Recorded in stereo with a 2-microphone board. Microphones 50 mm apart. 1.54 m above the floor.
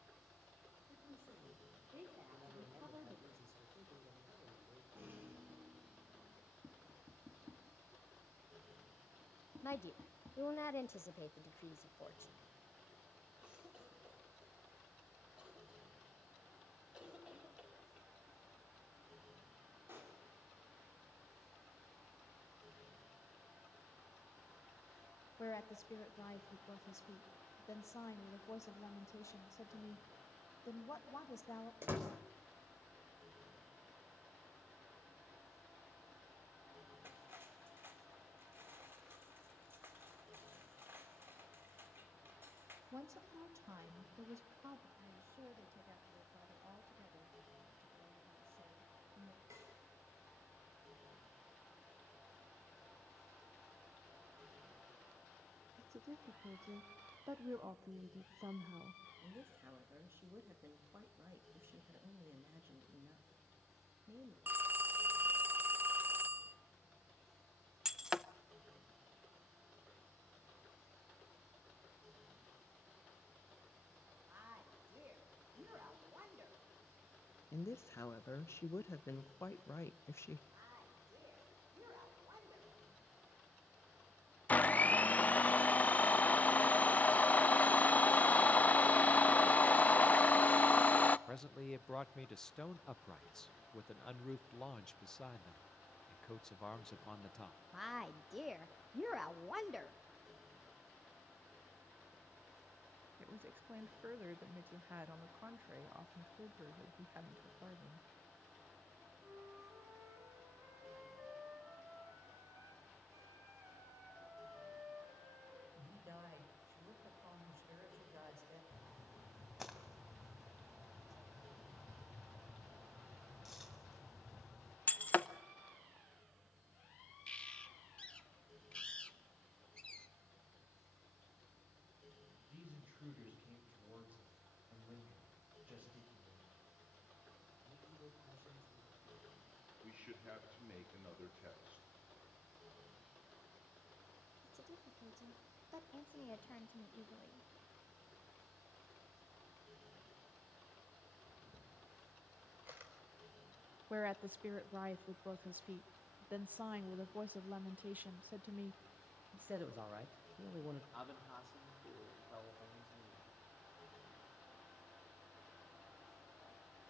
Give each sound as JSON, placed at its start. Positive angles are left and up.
{"t": 0.9, "sound": "a woman speaking", "side_deg": -60, "distance_m": 4.5}
{"t": 2.3, "sound": "a man speaking", "side_deg": -60, "distance_m": 4.0}
{"t": 5.0, "sound": "a rattle", "side_deg": -40, "distance_m": 4.5}
{"t": 6.6, "sound": "tapping", "side_deg": -30, "distance_m": 3.0}
{"t": 9.6, "sound": "a woman speaking", "side_deg": 50, "distance_m": 0.7}
{"t": 13.4, "sound": "a cough", "side_deg": -20, "distance_m": 4.5}
{"t": 19.9, "sound": "a pop", "side_deg": -45, "distance_m": 5.0}
{"t": 25.4, "sound": "a woman speaking", "side_deg": 70, "distance_m": 2.0}
{"t": 31.8, "sound": "a door slam", "side_deg": -45, "distance_m": 4.5}
{"t": 37.0, "sound": "cutlery clinking", "side_deg": -45, "distance_m": 2.5}
{"t": 42.9, "sound": "a woman speaking", "side_deg": -65, "distance_m": 2.0}
{"t": 45.0, "sound": "a woman speaking", "side_deg": -50, "distance_m": 2.5}
{"t": 49.5, "sound": "a snare drum", "side_deg": -70, "distance_m": 9.5}
{"t": 55.8, "sound": "a woman speaking", "side_deg": -70, "distance_m": 1.0}
{"t": 59.2, "sound": "a woman speaking", "side_deg": -50, "distance_m": 2.5}
{"t": 64.5, "sound": "a phone ringing", "side_deg": -40, "distance_m": 0.6}
{"t": 67.8, "sound": "breaking glass", "side_deg": -10, "distance_m": 0.6}
{"t": 74.3, "sound": "a woman speaking", "side_deg": -45, "distance_m": 3.5}
{"t": 77.5, "sound": "a woman speaking", "side_deg": 55, "distance_m": 0.9}
{"t": 80.5, "sound": "a woman speaking", "side_deg": -85, "distance_m": 6.5}
{"t": 84.5, "sound": "a blender", "side_deg": 30, "distance_m": 0.5}
{"t": 91.3, "sound": "a man speaking", "side_deg": 10, "distance_m": 0.6}
{"t": 97.7, "sound": "a woman speaking", "side_deg": 0, "distance_m": 0.7}
{"t": 103.2, "sound": "a woman speaking", "side_deg": -40, "distance_m": 0.9}
{"t": 109.2, "sound": "a flute", "side_deg": -75, "distance_m": 9.5}
{"t": 115.8, "sound": "a woman speaking", "side_deg": -55, "distance_m": 6.0}
{"t": 118.7, "sound": "a splash", "side_deg": -5, "distance_m": 2.5}
{"t": 124.9, "sound": "breaking glass", "side_deg": 30, "distance_m": 0.7}
{"t": 127.3, "sound": "a bird", "side_deg": 20, "distance_m": 1.1}
{"t": 132.5, "sound": "a man speaking", "side_deg": -30, "distance_m": 7.0}
{"t": 137.6, "sound": "a man speaking", "side_deg": -40, "distance_m": 5.0}
{"t": 139.8, "sound": "a man speaking", "side_deg": -25, "distance_m": 4.5}
{"t": 144.4, "sound": "a woman speaking", "side_deg": -80, "distance_m": 1.7}
{"t": 145.9, "sound": "a woman speaking", "side_deg": 35, "distance_m": 1.4}
{"t": 151.3, "sound": "a camera shutter", "side_deg": -40, "distance_m": 3.5}
{"t": 153.9, "sound": "a woman speaking", "side_deg": -35, "distance_m": 0.7}
{"t": 159.3, "sound": "a man speaking", "side_deg": -35, "distance_m": 1.4}
{"t": 160.9, "sound": "a man speaking", "side_deg": 0, "distance_m": 3.0}